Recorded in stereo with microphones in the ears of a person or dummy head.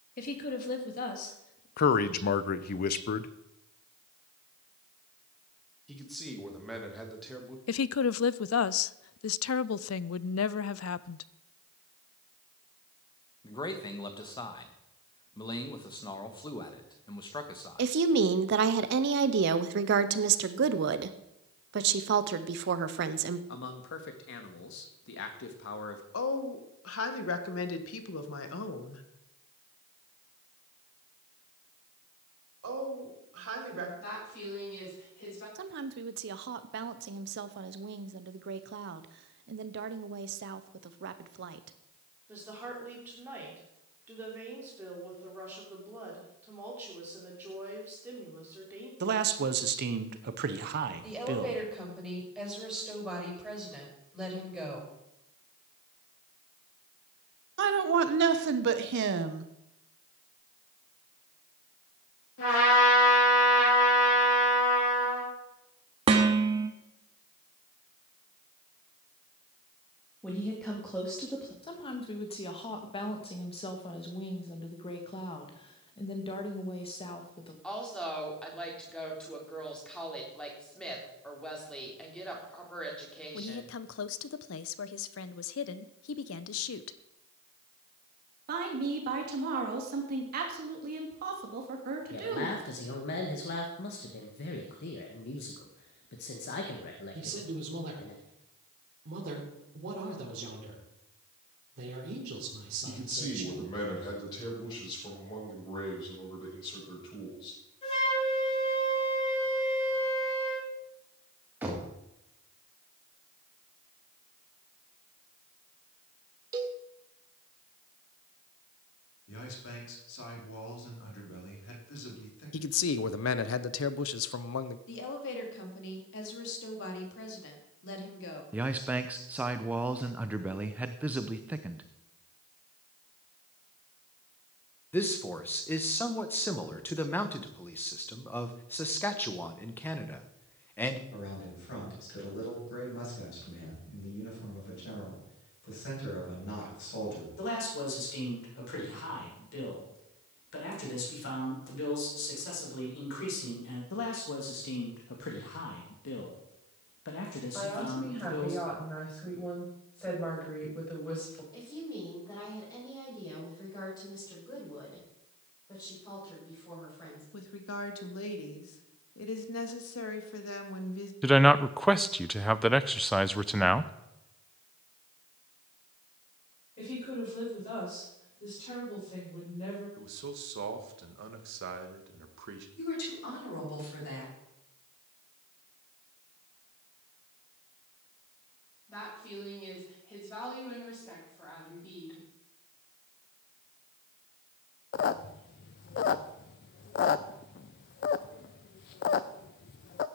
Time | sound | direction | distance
0.2 | a woman speaking | 50° left (ahead or behind) | 2.5 m
1.8 | a man speaking | 50° left (ahead or behind) | 0.8 m
5.9 | a man speaking | centre (ahead or behind) | 2.5 m
7.7 | a woman speaking | 80° left | 0.5 m
13.4 | a man speaking | 20° left (ahead or behind) | 1.5 m
17.8 | a woman speaking | 65° right (ahead or behind) | 1.0 m
23.5 | a man speaking | 65° left (ahead or behind) | 1.9 m
26.1 | a woman speaking | 85° left | 1.6 m
32.6 | a woman speaking | 85° right | 4 m
34.0 | a woman speaking | 65° left (ahead or behind) | 9.5 m
35.5 | a woman speaking | 65° right (ahead or behind) | 1.0 m
42.3 | a woman speaking | 10° right (ahead or behind) | 3.5 m
49.0 | a man speaking | 60° right (ahead or behind) | 1.2 m
51.0 | a woman speaking | centre (ahead or behind) | 6 m
57.6 | a woman speaking | 70° right (ahead or behind) | 1.1 m
62.4 | a trumpet | 75° left (ahead or behind) | 7.5 m
66.1 | dishes clattering | 30° right (ahead or behind) | 1.5 m
70.2 | a woman speaking | 10° left (ahead or behind) | 2.5 m
71.6 | a woman speaking | 30° left (ahead or behind) | 2 m
77.6 | a woman speaking | centre (ahead or behind) | 3.5 m
83.3 | a woman speaking | 75° left (ahead or behind) | 0.8 m
88.5 | a woman speaking | 55° right (ahead or behind) | 3 m
92.1 | a man speaking | 60° left (ahead or behind) | 1.6 m
97.1 | a man speaking | 50° right (ahead or behind) | 4 m
102.8 | a man speaking | 25° left (ahead or behind) | 6.5 m
107.8 | a flute | 35° left (ahead or behind) | 7.5 m
111.6 | knocking | 15° right (ahead or behind) | 3 m
116.5 | a cowbell | 20° right (ahead or behind) | 1.9 m
119.3 | a man speaking | 75° left (ahead or behind) | 4 m
122.5 | a man speaking | 80° left | 0.7 m
124.9 | a woman speaking | 70° left (ahead or behind) | 3 m
128.5 | a man speaking | 10° right (ahead or behind) | 0.7 m
134.9 | a man speaking | 10° left (ahead or behind) | 1.2 m
141.1 | a man speaking | 60° left (ahead or behind) | 9.5 m
147.4 | a man speaking | 65° left (ahead or behind) | 6 m
153.9 | a man speaking | 70° left (ahead or behind) | 1.9 m
157.5 | a woman speaking | 10° left (ahead or behind) | 9.5 m
161.5 | a woman speaking | 20° left (ahead or behind) | 7.5 m
167.3 | a woman speaking | 80° left | 2.0 m
171.2 | a man speaking | centre (ahead or behind) | 0.5 m
176.8 | a woman speaking | 35° left (ahead or behind) | 7 m
180.0 | a man speaking | 70° right (ahead or behind) | 1.7 m
182.8 | a woman speaking | 60° left (ahead or behind) | 10 m
188.9 | a woman speaking | 10° left (ahead or behind) | 8 m
194.9 | a squeak | 45° left (ahead or behind) | 0.5 m